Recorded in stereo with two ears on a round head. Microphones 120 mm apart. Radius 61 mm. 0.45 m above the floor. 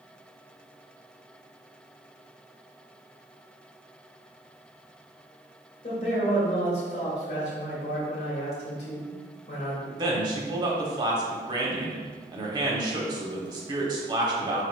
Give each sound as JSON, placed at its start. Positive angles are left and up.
{"t": 5.8, "sound": "a man speaking", "side_deg": 50, "distance_m": 1.5}
{"t": 10.0, "sound": "a man speaking", "side_deg": -30, "distance_m": 1.0}